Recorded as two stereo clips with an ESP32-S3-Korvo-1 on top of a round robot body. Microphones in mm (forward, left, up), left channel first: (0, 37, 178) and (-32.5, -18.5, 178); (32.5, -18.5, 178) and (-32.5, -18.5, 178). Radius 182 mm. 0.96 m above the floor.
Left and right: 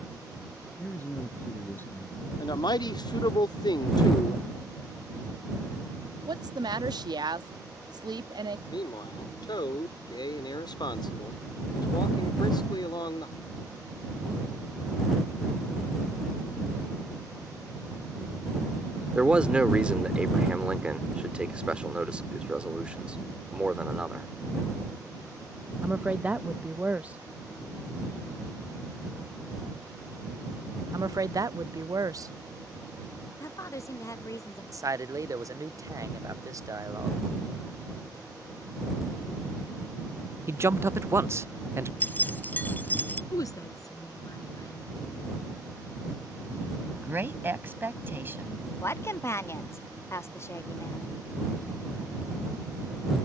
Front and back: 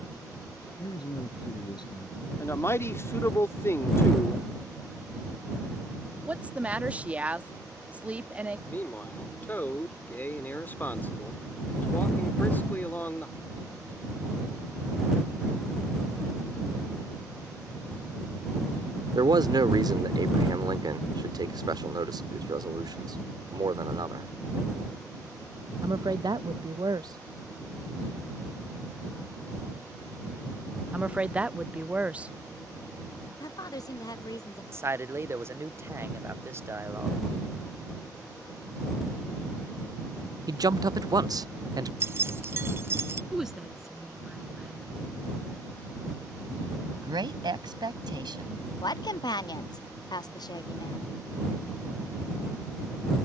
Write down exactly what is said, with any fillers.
Here's another curious one. And a mighty suitable thing, too. What's the matter, she asked. Sleep and a... Meanwhile, Toad, gay and irresponsible, walking briskly along the... There was no reason that Abraham Lincoln should take special notice of these resolutions, more than another. I'm afraid that would be worse. I'm afraid that would be worse. Her father seemed to have reasons of... Decidedly, there was a new tang about this dialogue. He jumped up at once, and... Who is that singing, by the way? Great Expectation. What companions? Asked the Shaggy Man.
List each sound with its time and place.
0.8 s a man speaking: 5° right; by 2.3 s straight ahead
2.4 s a man speaking: 50° left
6.3 s a woman speaking: 110° right
8.7 s a man speaking: 65° left
19.1 s a man speaking: 165° left
25.8 s a woman speaking: 170° left
30.9 s a woman speaking: 110° right
33.4 s a woman speaking: 20° left
34.7 s a man speaking: 140° right
40.5 s a man speaking: 170° right
42.0 s keys jangling: 125° left
43.3 s a woman speaking: 95° left
47.0 s a woman speaking: straight behind
48.8 s a woman speaking: 10° left